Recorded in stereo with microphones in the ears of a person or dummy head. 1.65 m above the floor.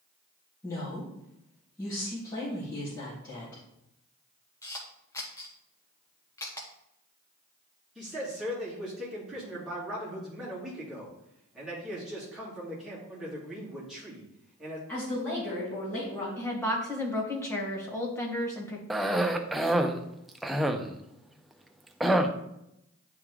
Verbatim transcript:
No, you see plainly he is not dead. He says, sir, that he was taken prisoner by Robin Hood's men a week ago, and that he has just come from the camp under the greenwood tree. And as, as the laggard, or late rock, had boxes and broken chairs, old fenders, and picked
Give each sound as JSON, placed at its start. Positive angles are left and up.
{"t": 0.6, "sound": "a woman speaking", "side_deg": 15, "distance_m": 2.0}
{"t": 4.6, "sound": "a camera shutter", "side_deg": 15, "distance_m": 1.1}
{"t": 8.0, "sound": "a man speaking", "side_deg": -5, "distance_m": 3.0}
{"t": 14.9, "sound": "a woman speaking", "side_deg": 10, "distance_m": 2.5}
{"t": 16.4, "sound": "a woman speaking", "side_deg": 10, "distance_m": 1.6}
{"t": 18.9, "sound": "a cough", "side_deg": -5, "distance_m": 0.6}